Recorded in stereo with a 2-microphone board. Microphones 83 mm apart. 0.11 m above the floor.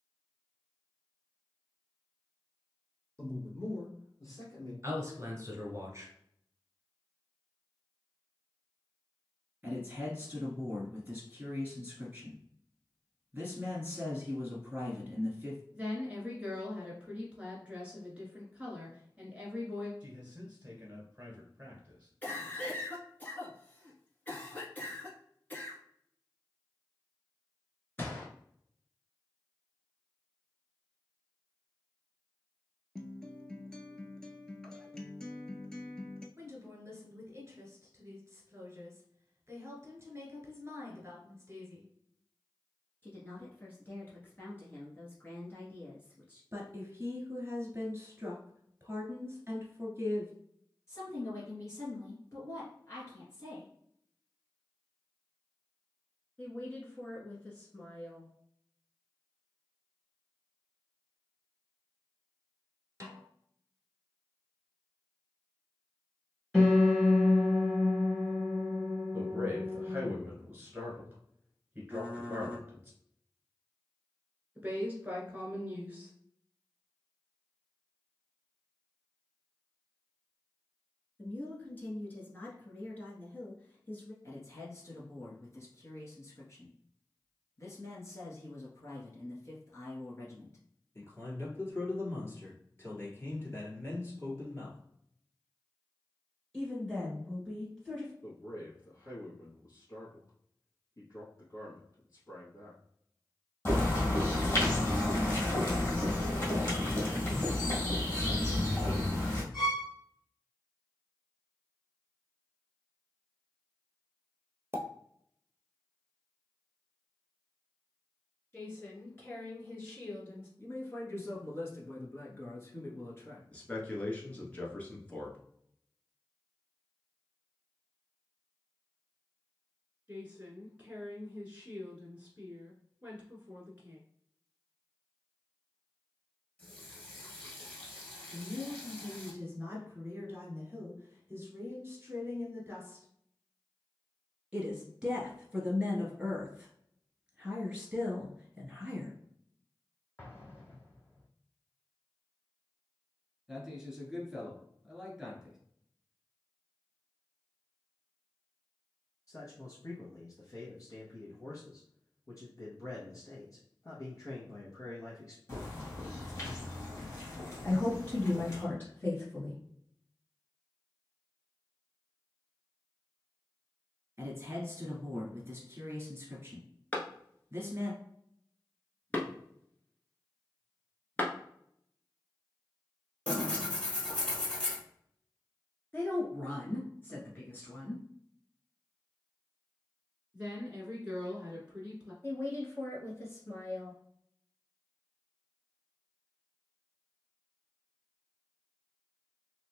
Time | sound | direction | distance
3.2 | a man speaking | 15° left (ahead or behind) | 1.3 m
4.8 | a man speaking | 35° right (ahead or behind) | 1.3 m
9.6 | a man speaking | 20° right (ahead or behind) | 1.5 m
15.7 | a woman speaking | 15° right (ahead or behind) | 1.4 m
20.0 | a man speaking | 20° right (ahead or behind) | 1.6 m
22.2 | a cough | 20° left (ahead or behind) | 1.2 m
28.0 | a gunshot | 25° left (ahead or behind) | 1.4 m
33.0 | a guitar | 10° left (ahead or behind) | 0.6 m
36.4 | a woman speaking | 35° right (ahead or behind) | 1.4 m
43.0 | a woman speaking | 25° left (ahead or behind) | 1.1 m
46.5 | a woman speaking | 30° right (ahead or behind) | 1.2 m
50.9 | a woman speaking | 35° left (ahead or behind) | 1.9 m
56.4 | a woman speaking | 15° left (ahead or behind) | 1.1 m
63.0 | a snare drum | 35° right (ahead or behind) | 1.0 m
66.5 | a piano | 5° left (ahead or behind) | 1.6 m
69.1 | a man speaking | 20° right (ahead or behind) | 1.7 m
71.9 | typing on a keyboard | 10° right (ahead or behind) | 0.9 m
74.5 | a woman speaking | 20° right (ahead or behind) | 1.5 m
81.2 | a woman speaking | 20° left (ahead or behind) | 1.2 m
84.2 | a man speaking | 35° left (ahead or behind) | 1.3 m
91.0 | a man speaking | 30° left (ahead or behind) | 1.9 m
96.5 | a woman speaking | 5° left (ahead or behind) | 1.7 m
98.2 | a man speaking | 45° left (ahead or behind) | 1.8 m
103.7 | a bird | 35° left (ahead or behind) | 1.7 m
109.5 | a violin | 65° left (ahead or behind) | 1.9 m
114.7 | a pop | 30° right (ahead or behind) | 0.8 m
118.5 | a woman speaking | 25° left (ahead or behind) | 1.9 m
120.6 | a man speaking | 30° left (ahead or behind) | 1.4 m
123.5 | a man speaking | 15° left (ahead or behind) | 1.1 m
130.1 | a woman speaking | 20° right (ahead or behind) | 1.1 m
136.6 | a running tap | 20° left (ahead or behind) | 1.4 m
138.3 | a woman speaking | 30° right (ahead or behind) | 1.5 m
144.5 | a woman speaking | 10° right (ahead or behind) | 1.5 m
150.2 | an explosion | 30° left (ahead or behind) | 0.8 m
153.5 | a man speaking | 5° right (ahead or behind) | 1.4 m
159.3 | a man speaking | 45° left (ahead or behind) | 1.5 m
165.5 | a bird | 35° left (ahead or behind) | 1.9 m
167.6 | a woman speaking | 25° left (ahead or behind) | 1.7 m
174.2 | a man speaking | 30° right (ahead or behind) | 1.3 m
176.9 | a clap | 20° left (ahead or behind) | 0.9 m
183.3 | tearing paper | 15° left (ahead or behind) | 1.8 m
185.9 | a woman speaking | 25° left (ahead or behind) | 1.3 m
190.3 | a woman speaking | 20° right (ahead or behind) | 1.1 m
192.2 | a woman speaking | 35° left (ahead or behind) | 1.5 m